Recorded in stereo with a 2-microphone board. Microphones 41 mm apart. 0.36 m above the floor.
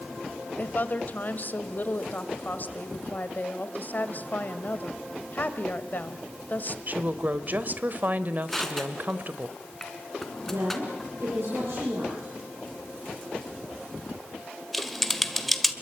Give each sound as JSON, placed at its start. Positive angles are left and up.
{"t": 0.6, "sound": "a woman speaking", "side_deg": 45, "distance_m": 1.8}
{"t": 6.9, "sound": "a woman speaking", "side_deg": -45, "distance_m": 1.3}
{"t": 8.5, "sound": "crushing", "side_deg": 5, "distance_m": 2.5}
{"t": 10.5, "sound": "a woman speaking", "side_deg": -70, "distance_m": 7.5}
{"t": 14.7, "sound": "typing on a keyboard", "side_deg": 5, "distance_m": 1.6}